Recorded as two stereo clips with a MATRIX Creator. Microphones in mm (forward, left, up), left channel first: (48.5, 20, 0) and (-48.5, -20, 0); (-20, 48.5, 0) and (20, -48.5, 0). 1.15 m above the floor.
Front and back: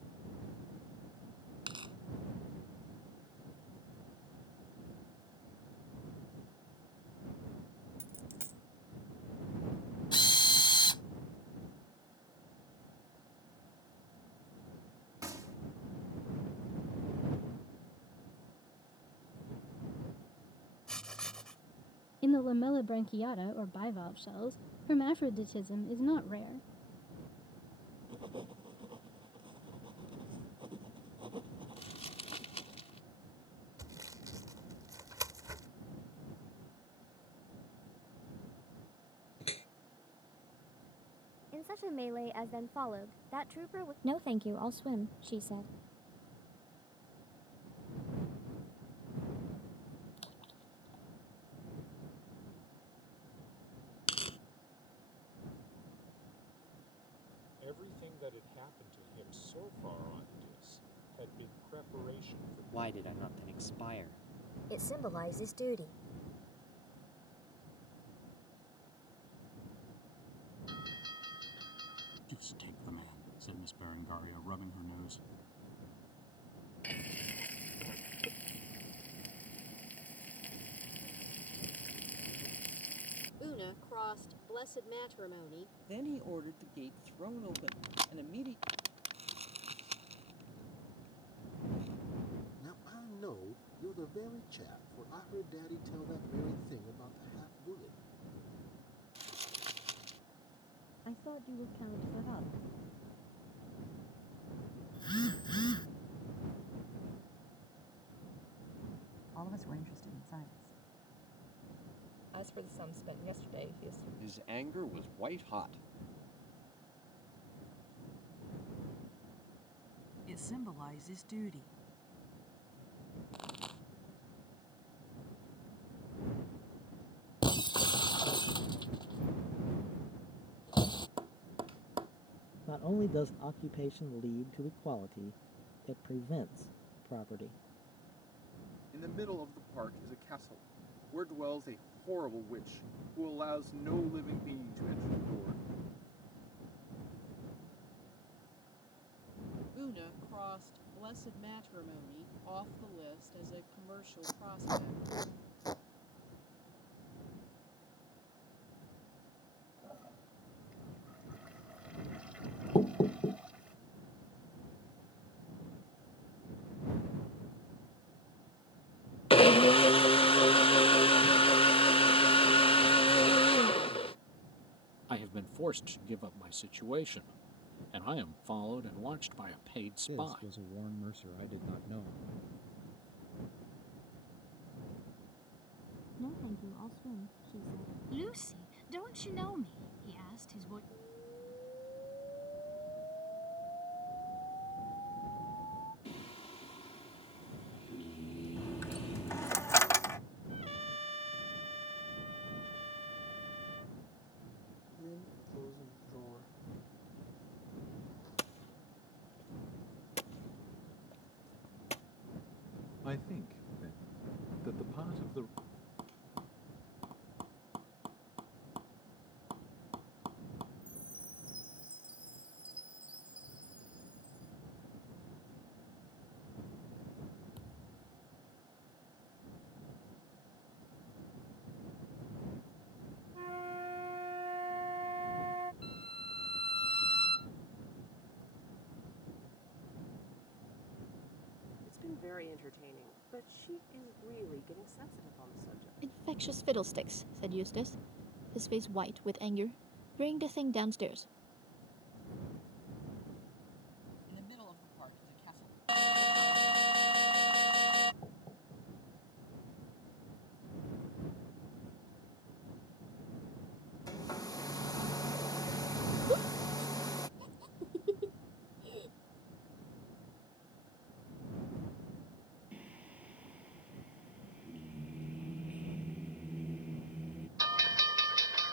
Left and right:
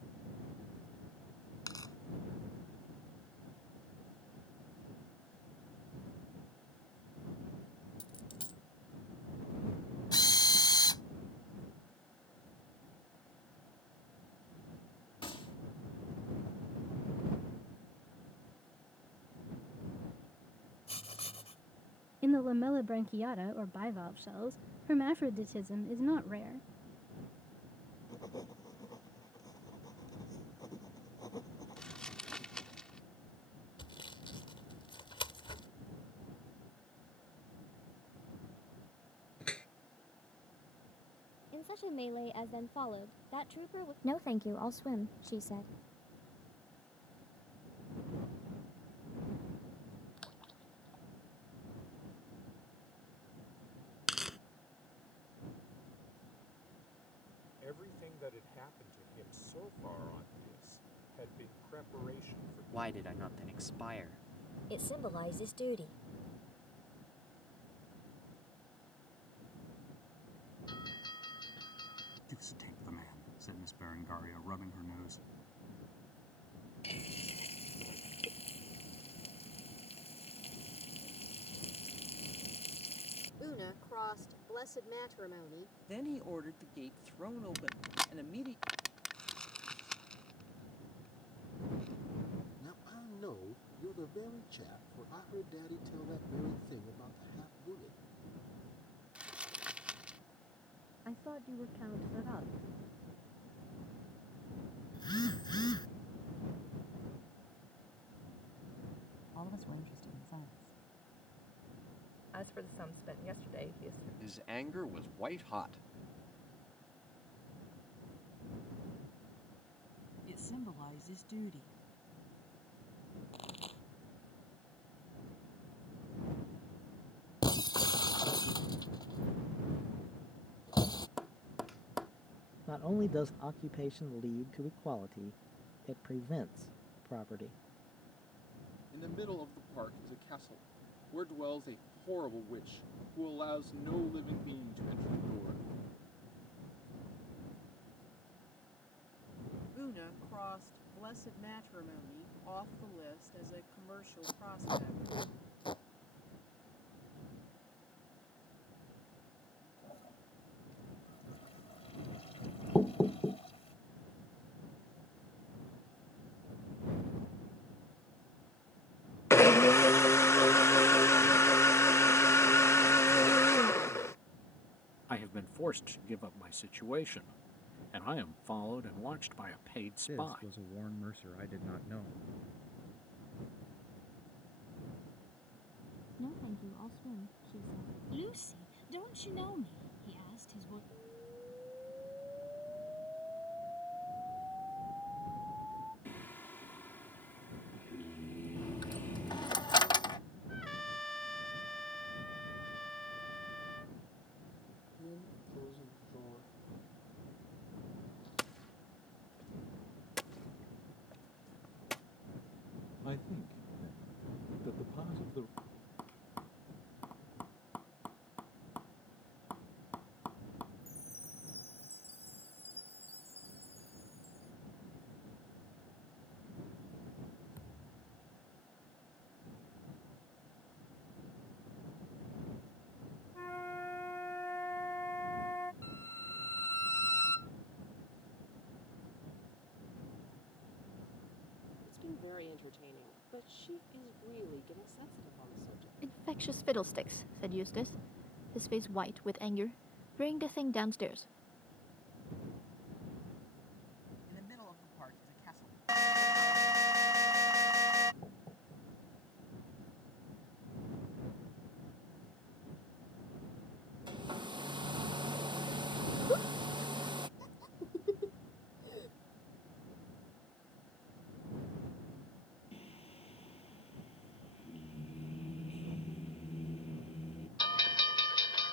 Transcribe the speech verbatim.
In the Lamellibranchiata, or bivalve shells, hermaphroditism is not rare. In such a melee as then followed, that trooper would— "No thank you, I'll swim," she said. Everything that had happened to him so far on Dis had been preparation for— Why did I not then expire? It symbolizes duty. "Deuce take the man," said Miss Berengaria, rubbing her nose. Una crossed blessed matrimony. Then he ordered the gate thrown open, and immediately... Now I know you're the very chap, for I heard Daddy tell that very thing about the half-bullet. I thought you were Count Verhulst. All of us were interested in science. As for the sum spent yesterday, his... His anger was white hot. It symbolizes duty. Not only does occupation lead to equality, it prevents property. In the middle of the park is a castle, where dwells a horrible witch who allows no living being to enter the door. Una crossed blessed matrimony off the list as a commercial prospect. I have been forced to give up my situation, and I am followed and watched by a paid spy. This was a Warren Mercer I did not know. "No thank you, I'll swim," she said. "Lucy, don't you know me?" he asked, his voice... Closing the door. I think, then, that the part of the... very entertaining, but she is really getting sensitive on the subject. "Infectious fiddlesticks," said Eustace, his face white with anger. "Bring the thing downstairs." In the middle of the park is a castle.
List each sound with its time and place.
1.7 s tearing paper: 165° left
8.0 s a dropped coin: 135° left
10.1 s a drill: 65° left
15.2 s a gunshot: 145° left
20.9 s writing: 105° left
22.2 s a woman speaking: straight ahead
28.1 s writing: 165° left
31.8 s crumpling: 30° left
33.8 s sawing: 145° left
39.4 s dripping: 30° left
41.5 s a woman speaking: 135° left
44.0 s a woman speaking: 170° left
50.2 s a splash: 30° left
54.1 s tearing paper: 20° left
57.6 s a man speaking: 175° left
62.7 s a man speaking: 20° left
64.7 s a woman speaking: 80° left
70.7 s a bell: 155° left
72.3 s a man speaking: 55° left
76.8 s frying: 100° left
83.4 s a woman speaking: 60° left
85.9 s a woman speaking: 160° right
87.5 s crushing: 155° right
89.1 s crumpling: 165° right
92.6 s a man speaking: 70° left
99.2 s crumpling: 145° right
101.0 s a woman speaking: 5° left
104.9 s a phone buzzing: 65° left
109.3 s a woman speaking: 85° left
112.3 s a woman speaking: 175° right
114.2 s a man speaking: 155° right
120.3 s a woman speaking: 115° left
123.3 s a pop: 105° left
127.4 s breaking glass: 65° left
131.2 s tapping: 155° right
132.7 s a man speaking: 30° left
138.9 s a man speaking: 145° left
149.8 s a woman speaking: 175° left
154.2 s tape being pulled: 75° left
159.8 s a toilet flushing: 125° left
162.8 s knocking: 35° left
169.3 s a blender: 50° left
175.1 s a man speaking: straight behind
180.1 s a man speaking: 175° right
186.2 s a woman speaking: 70° left
188.1 s a woman speaking: 105° left
190.9 s an explosion: 15° left
196.1 s singing: 40° left
198.6 s a dropped coin: 80° left
200.5 s a trumpet: 160° right
205.0 s a drawer: 80° left
208.4 s hammering: 25° left
213.0 s a man speaking: 110° left
215.6 s tapping: 175° right
220.8 s a chime: 125° left
227.6 s a thud: 175° left
233.3 s a flute: straight behind
235.8 s a violin: 45° left
241.8 s a woman speaking: 90° left
246.0 s a woman speaking: 170° right
254.3 s a man speaking: 50° left
255.9 s an alarm: 125° right
258.2 s knocking: 75° left
264.1 s a hair dryer: 30° right
266.3 s a giggle: 170° left
272.7 s singing: 125° left
277.6 s a bell: 150° left